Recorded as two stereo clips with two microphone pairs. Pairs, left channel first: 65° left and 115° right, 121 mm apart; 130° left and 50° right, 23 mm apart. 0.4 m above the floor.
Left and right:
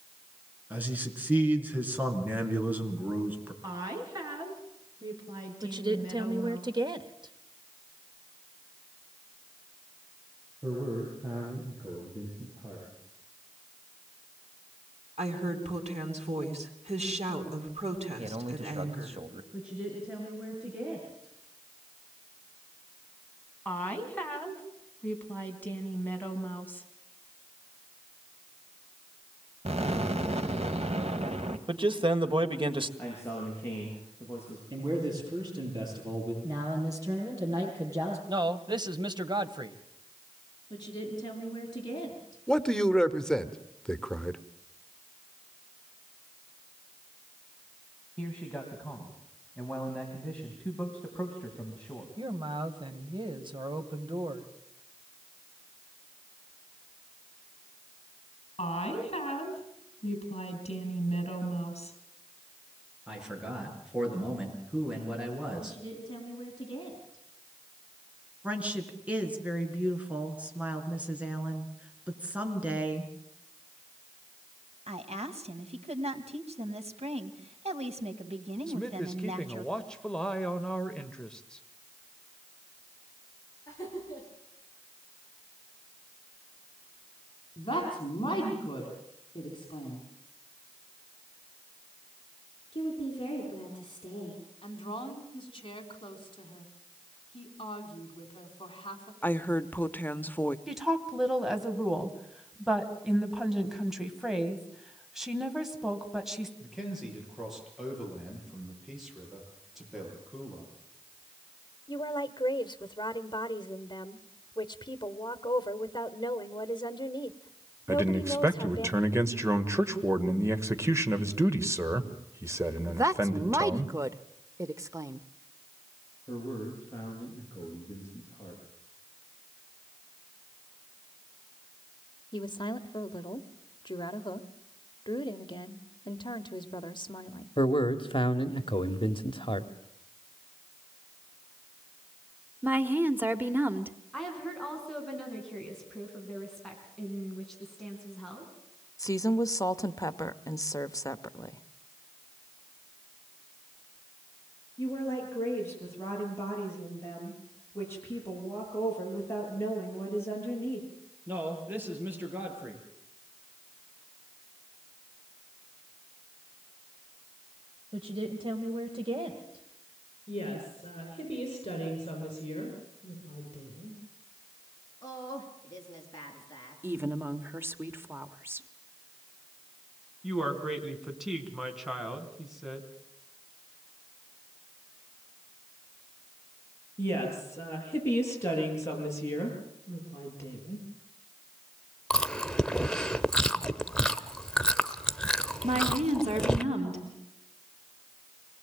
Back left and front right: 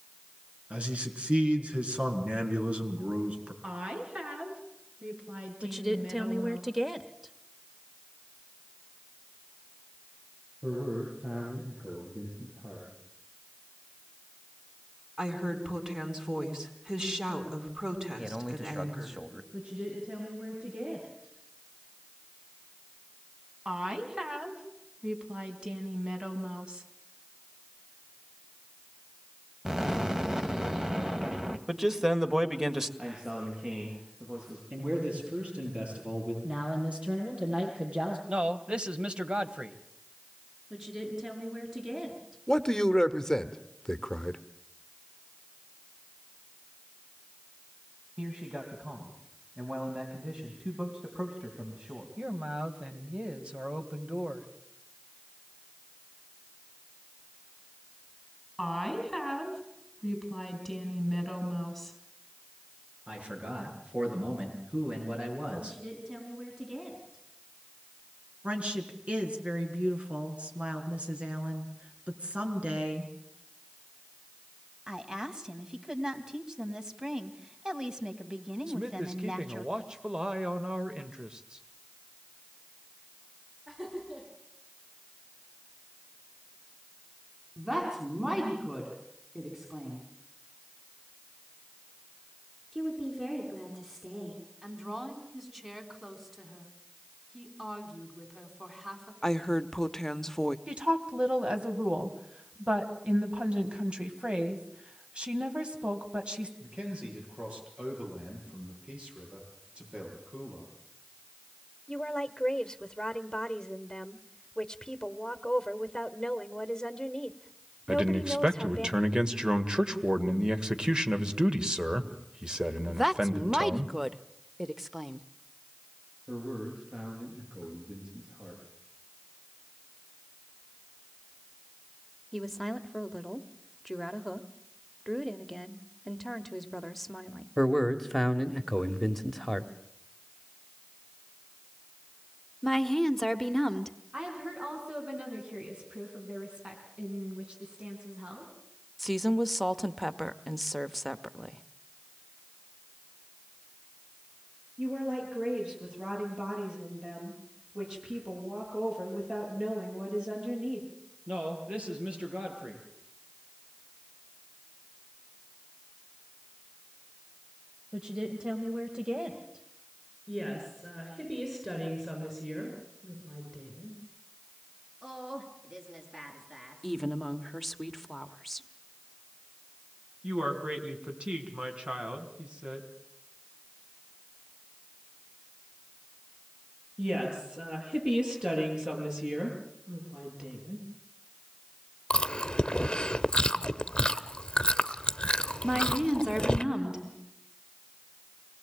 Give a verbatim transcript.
As he succeeds, his somnambulism grows. I have, replied But you didn't tell me where to get it. Her hand held Vincent's heart. I heard Potan's voice, his shout of protest and anger. But you didn't tell me where to get it. I have, replied Danny Meadow Mouse. But just then the boy began to... I'm Solomon Kane. The voice was... And we're this first and best of all with... Now in this tournament, a knight could joust... No, this is Mister Godfrey. But you didn't tell me where to get it. What do you represent? They cried. Here she got the calm, and while in that condition, two boats approached her from the shore. Your mouth and his are open doors. I have, replied Danny Meadow Mouse. I forgot, for the moment, who and what I was. But you didn't tell me where to get it. Friendship is very beautiful, smiled Missus Allen, but someday... I asked him if he could not teach them this spring, at least make a beginning Smith with them in natural... Smith is keeping a watchful eye on our interests. That's mighty good, it exclaimed. He would be very glad to stay. And drawing his chair close to her, he argued with her for half a... I heard Potan's voice. She talked little as a rule, but in the pungent country phrase, she never spoke, but she... Mackenzie had crossed overland from the Peace River to Bellacoola. You are like graves with rotting bodies in them, which people walk over without knowing what is underneath. I Nobody didn't expect to return against your own churchwarden in the execution of his duties, sir, he said in an That's offended tone. That's mighty good, it exclaimed. Her words found an echo in Vincent's heart. He was silent for a little, drew out a hook, drew it in again, and turned to his brother, smiling. Her words found an echo in Vincent's heart. My hands are benumbed. I have heard also of another curious proof of their respect in which this dance was held. Seasoned with salt and pepper and served separately. You are like graves with rotting bodies in them, which people walk over without knowing what is underneath. No, this is Mister Godfrey. But you didn't tell me where to get it. Yes, uh, Kitty is studying some this year, replied Danny. Oh, it isn't as bad as that. Even among her sweet flowers. You are greatly fatigued, my child, he said. Yes, uh, Hippie is studying some this year, replied David. My hands are benumbed.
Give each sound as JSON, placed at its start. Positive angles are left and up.
{"t": 0.7, "sound": "a man speaking", "azimuth_deg": -45, "distance_m": 4.0}
{"t": 3.6, "sound": "a woman speaking", "azimuth_deg": -60, "distance_m": 6.0}
{"t": 5.6, "sound": "a woman speaking", "azimuth_deg": -125, "distance_m": 1.5}
{"t": 10.6, "sound": "a man speaking", "azimuth_deg": -45, "distance_m": 9.5}
{"t": 15.2, "sound": "a woman speaking", "azimuth_deg": -105, "distance_m": 4.0}
{"t": 18.2, "sound": "a man speaking", "azimuth_deg": -130, "distance_m": 2.0}
{"t": 19.5, "sound": "a woman speaking", "azimuth_deg": -35, "distance_m": 6.5}
{"t": 23.6, "sound": "a woman speaking", "azimuth_deg": -15, "distance_m": 4.0}
{"t": 29.6, "sound": "an explosion", "azimuth_deg": -115, "distance_m": 1.8}
{"t": 31.7, "sound": "a man speaking", "azimuth_deg": -115, "distance_m": 1.7}
{"t": 33.0, "sound": "a man speaking", "azimuth_deg": -5, "distance_m": 6.5}
{"t": 34.7, "sound": "a man speaking", "azimuth_deg": -65, "distance_m": 9.5}
{"t": 36.4, "sound": "a man speaking", "azimuth_deg": -60, "distance_m": 8.5}
{"t": 38.3, "sound": "a man speaking", "azimuth_deg": -75, "distance_m": 1.7}
{"t": 40.7, "sound": "a woman speaking", "azimuth_deg": 10, "distance_m": 5.5}
{"t": 42.5, "sound": "a man speaking", "azimuth_deg": 145, "distance_m": 1.1}
{"t": 48.2, "sound": "a man speaking", "azimuth_deg": -15, "distance_m": 3.5}
{"t": 52.2, "sound": "a man speaking", "azimuth_deg": -80, "distance_m": 2.5}
{"t": 58.6, "sound": "a woman speaking", "azimuth_deg": 35, "distance_m": 4.5}
{"t": 63.1, "sound": "a man speaking", "azimuth_deg": -35, "distance_m": 7.0}
{"t": 65.6, "sound": "a woman speaking", "azimuth_deg": 10, "distance_m": 4.5}
{"t": 68.4, "sound": "a woman speaking", "azimuth_deg": -40, "distance_m": 4.0}
{"t": 74.9, "sound": "a woman speaking", "azimuth_deg": -110, "distance_m": 2.5}
{"t": 78.7, "sound": "a man speaking", "azimuth_deg": -20, "distance_m": 1.5}
{"t": 83.7, "sound": "laughter", "azimuth_deg": 5, "distance_m": 8.0}
{"t": 87.6, "sound": "a woman speaking", "azimuth_deg": 15, "distance_m": 4.5}
{"t": 92.7, "sound": "a woman speaking", "azimuth_deg": 20, "distance_m": 5.0}
{"t": 94.6, "sound": "a woman speaking", "azimuth_deg": 20, "distance_m": 4.0}
{"t": 99.2, "sound": "a woman speaking", "azimuth_deg": 110, "distance_m": 0.8}
{"t": 100.7, "sound": "a woman speaking", "azimuth_deg": -30, "distance_m": 3.0}
{"t": 106.6, "sound": "a man speaking", "azimuth_deg": -30, "distance_m": 9.5}
{"t": 111.9, "sound": "a woman speaking", "azimuth_deg": 80, "distance_m": 1.1}
{"t": 117.9, "sound": "a man speaking", "azimuth_deg": -65, "distance_m": 1.8}
{"t": 122.9, "sound": "a woman speaking", "azimuth_deg": -125, "distance_m": 0.8}
{"t": 126.3, "sound": "a man speaking", "azimuth_deg": -5, "distance_m": 8.0}
{"t": 132.3, "sound": "a woman speaking", "azimuth_deg": 40, "distance_m": 1.3}
{"t": 137.6, "sound": "a man speaking", "azimuth_deg": 40, "distance_m": 1.5}
{"t": 142.6, "sound": "a woman speaking", "azimuth_deg": -165, "distance_m": 1.4}
{"t": 144.1, "sound": "a woman speaking", "azimuth_deg": -25, "distance_m": 4.0}
{"t": 149.0, "sound": "a woman speaking", "azimuth_deg": 35, "distance_m": 0.9}
{"t": 154.8, "sound": "a woman speaking", "azimuth_deg": -5, "distance_m": 9.5}
{"t": 161.3, "sound": "a man speaking", "azimuth_deg": -45, "distance_m": 6.5}
{"t": 167.9, "sound": "a woman speaking", "azimuth_deg": -90, "distance_m": 2.0}
{"t": 170.3, "sound": "a woman speaking", "azimuth_deg": 20, "distance_m": 7.0}
{"t": 175.0, "sound": "a woman speaking", "azimuth_deg": 5, "distance_m": 5.5}
{"t": 176.8, "sound": "a woman speaking", "azimuth_deg": -150, "distance_m": 1.4}
{"t": 180.2, "sound": "a woman speaking", "azimuth_deg": -30, "distance_m": 3.5}
{"t": 187.0, "sound": "a woman speaking", "azimuth_deg": -5, "distance_m": 8.0}
{"t": 192.1, "sound": "chewing", "azimuth_deg": 145, "distance_m": 0.9}
{"t": 195.6, "sound": "a woman speaking", "azimuth_deg": -105, "distance_m": 3.5}